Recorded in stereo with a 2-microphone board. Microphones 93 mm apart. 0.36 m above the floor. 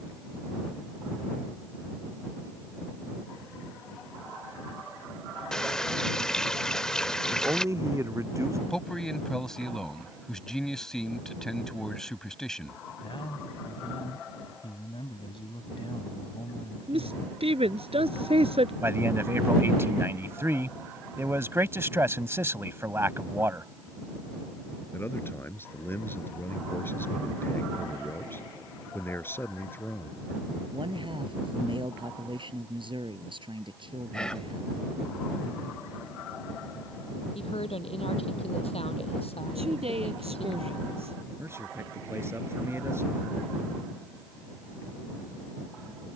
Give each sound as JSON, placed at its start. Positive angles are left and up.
{"t": 5.5, "sound": "a running tap", "side_deg": 5}
{"t": 7.3, "sound": "a man speaking", "side_deg": -30}
{"t": 8.7, "sound": "a man speaking", "side_deg": 5}
{"t": 13.0, "sound": "a man speaking", "side_deg": 65}
{"t": 16.9, "sound": "a woman speaking", "side_deg": -80}
{"t": 18.8, "sound": "a man speaking", "side_deg": -25}
{"t": 24.9, "sound": "a man speaking", "side_deg": 20}
{"t": 30.7, "sound": "a man speaking", "side_deg": -55}
{"t": 34.1, "sound": "whispering", "side_deg": 10}
{"t": 37.4, "sound": "a woman speaking", "side_deg": 85}
{"t": 39.5, "sound": "a woman speaking", "side_deg": -85}
{"t": 41.4, "sound": "a man speaking", "side_deg": -25}